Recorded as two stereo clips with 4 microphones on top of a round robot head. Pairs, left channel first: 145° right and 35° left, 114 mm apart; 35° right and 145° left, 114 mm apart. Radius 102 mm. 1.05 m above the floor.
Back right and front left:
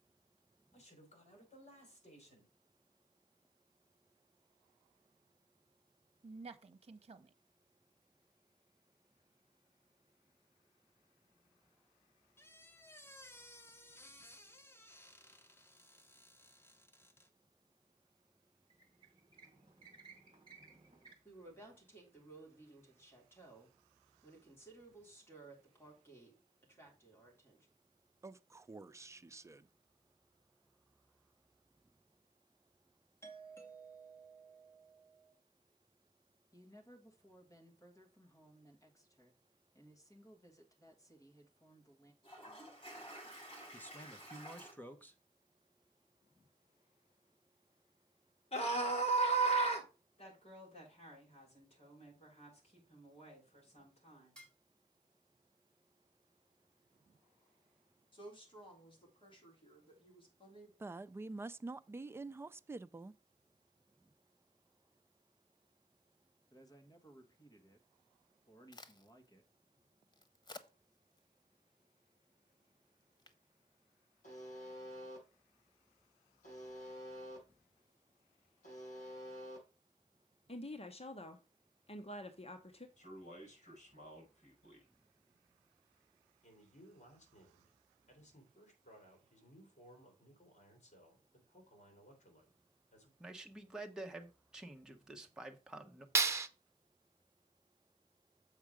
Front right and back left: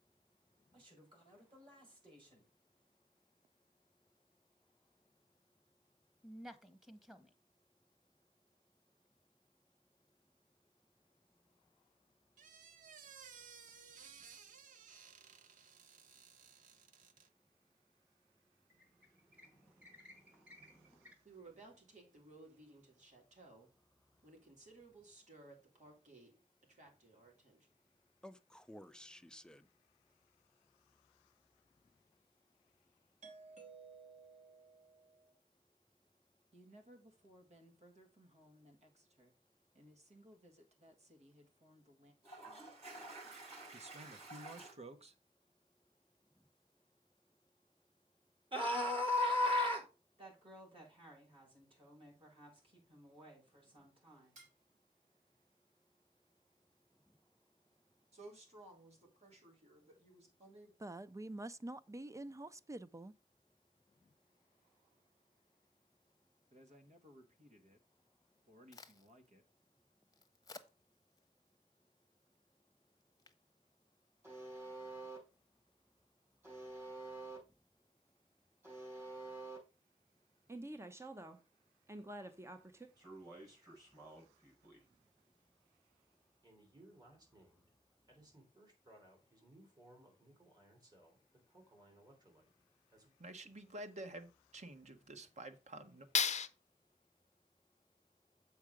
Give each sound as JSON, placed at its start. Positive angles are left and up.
{"t": 0.7, "sound": "a man speaking", "azimuth_deg": -170, "distance_m": 5.0}
{"t": 6.2, "sound": "a woman speaking", "azimuth_deg": 60, "distance_m": 0.9}
{"t": 12.4, "sound": "a squeak", "azimuth_deg": 145, "distance_m": 0.6}
{"t": 18.7, "sound": "a squeak", "azimuth_deg": 65, "distance_m": 0.7}
{"t": 21.2, "sound": "a woman speaking", "azimuth_deg": 150, "distance_m": 3.0}
{"t": 28.2, "sound": "a man speaking", "azimuth_deg": 40, "distance_m": 0.6}
{"t": 33.2, "sound": "a doorbell", "azimuth_deg": 150, "distance_m": 2.5}
{"t": 36.5, "sound": "a woman speaking", "azimuth_deg": 160, "distance_m": 2.0}
{"t": 42.2, "sound": "a toilet flushing", "azimuth_deg": 175, "distance_m": 6.5}
{"t": 43.7, "sound": "a man speaking", "azimuth_deg": 145, "distance_m": 1.1}
{"t": 48.5, "sound": "a scream", "azimuth_deg": -175, "distance_m": 3.5}
{"t": 50.2, "sound": "a woman speaking", "azimuth_deg": -175, "distance_m": 6.0}
{"t": 54.4, "sound": "dishes clattering", "azimuth_deg": 135, "distance_m": 3.5}
{"t": 58.1, "sound": "a woman speaking", "azimuth_deg": 170, "distance_m": 4.0}
{"t": 60.8, "sound": "a woman speaking", "azimuth_deg": 95, "distance_m": 0.5}
{"t": 66.5, "sound": "a man speaking", "azimuth_deg": 160, "distance_m": 1.6}
{"t": 68.7, "sound": "a crack", "azimuth_deg": -95, "distance_m": 0.8}
{"t": 74.2, "sound": "a buzzer", "azimuth_deg": -145, "distance_m": 5.5}
{"t": 80.5, "sound": "a woman speaking", "azimuth_deg": -155, "distance_m": 0.8}
{"t": 83.0, "sound": "a man speaking", "azimuth_deg": -160, "distance_m": 5.5}
{"t": 86.4, "sound": "a man speaking", "azimuth_deg": -160, "distance_m": 3.0}
{"t": 93.2, "sound": "a man speaking", "azimuth_deg": 125, "distance_m": 1.0}
{"t": 96.2, "sound": "a clap", "azimuth_deg": -30, "distance_m": 0.6}